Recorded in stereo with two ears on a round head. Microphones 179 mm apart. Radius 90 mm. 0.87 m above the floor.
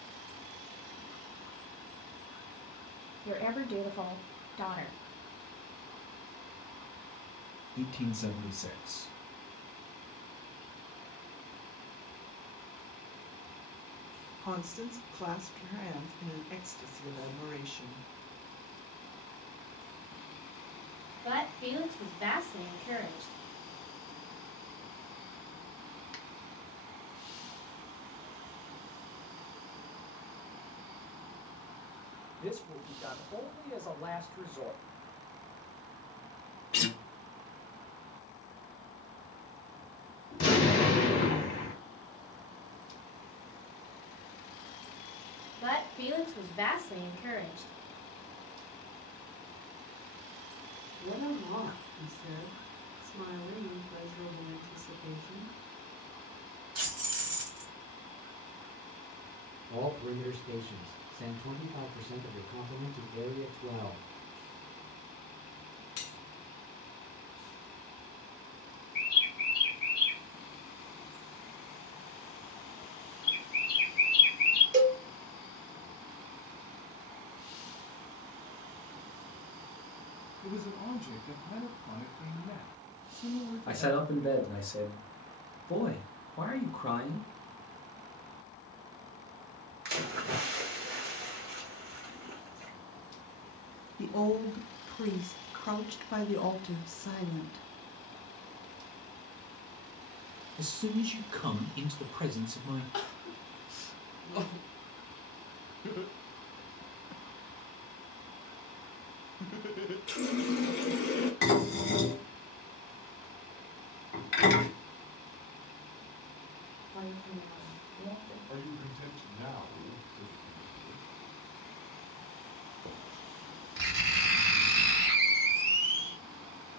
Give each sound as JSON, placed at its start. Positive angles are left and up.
{"t": 3.2, "sound": "a woman speaking", "side_deg": 25, "distance_m": 0.5}
{"t": 7.8, "sound": "a man speaking", "side_deg": 35, "distance_m": 1.3}
{"t": 14.4, "sound": "a woman speaking", "side_deg": -5, "distance_m": 0.6}
{"t": 21.2, "sound": "a woman speaking", "side_deg": -30, "distance_m": 1.1}
{"t": 26.1, "sound": "a finger snap", "side_deg": 65, "distance_m": 0.8}
{"t": 32.4, "sound": "a man speaking", "side_deg": 10, "distance_m": 0.7}
{"t": 36.7, "sound": "a guitar", "side_deg": 55, "distance_m": 0.5}
{"t": 40.3, "sound": "an explosion", "side_deg": 50, "distance_m": 1.0}
{"t": 45.6, "sound": "a woman speaking", "side_deg": 15, "distance_m": 0.8}
{"t": 51.0, "sound": "a woman speaking", "side_deg": -50, "distance_m": 1.2}
{"t": 56.8, "sound": "keys jangling", "side_deg": -45, "distance_m": 1.1}
{"t": 59.7, "sound": "a man speaking", "side_deg": -45, "distance_m": 1.1}
{"t": 66.0, "sound": "cutlery clinking", "side_deg": 75, "distance_m": 0.5}
{"t": 69.0, "sound": "a bird", "side_deg": 45, "distance_m": 1.1}
{"t": 74.7, "sound": "a cowbell", "side_deg": -40, "distance_m": 0.8}
{"t": 80.4, "sound": "a man speaking", "side_deg": 30, "distance_m": 1.5}
{"t": 83.7, "sound": "a man speaking", "side_deg": 25, "distance_m": 0.7}
{"t": 89.8, "sound": "a splash", "side_deg": -50, "distance_m": 0.9}
{"t": 94.0, "sound": "a woman speaking", "side_deg": 60, "distance_m": 0.5}
{"t": 100.6, "sound": "a man speaking", "side_deg": -25, "distance_m": 0.5}
{"t": 102.9, "sound": "crying", "side_deg": 70, "distance_m": 0.6}
{"t": 105.8, "sound": "laughter", "side_deg": 45, "distance_m": 0.5}
{"t": 110.1, "sound": "a running tap", "side_deg": 55, "distance_m": 0.6}
{"t": 111.4, "sound": "dishes clattering", "side_deg": 50, "distance_m": 1.0}
{"t": 116.9, "sound": "a woman speaking", "side_deg": 20, "distance_m": 0.9}
{"t": 118.5, "sound": "a man speaking", "side_deg": -30, "distance_m": 0.9}
{"t": 122.8, "sound": "writing", "side_deg": -55, "distance_m": 0.8}